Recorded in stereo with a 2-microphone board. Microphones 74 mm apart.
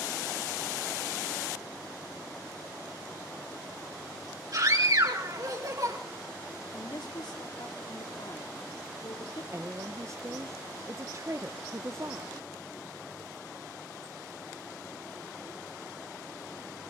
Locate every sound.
4.5 s a scream: 55° right (ahead or behind), 5.5 m
6.7 s a woman speaking: 80° left, 3.5 m
9.5 s a woman speaking: 40° right (ahead or behind), 0.8 m